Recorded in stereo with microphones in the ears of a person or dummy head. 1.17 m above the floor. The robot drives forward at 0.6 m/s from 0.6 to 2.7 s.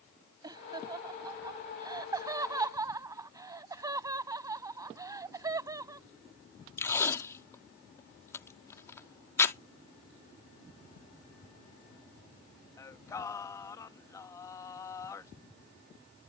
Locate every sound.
0.4 s laughter: 20° right (ahead or behind); by 6.0 s 15° right (ahead or behind)
6.8 s tape being pulled: 20° left (ahead or behind)
12.8 s singing: 20° left (ahead or behind)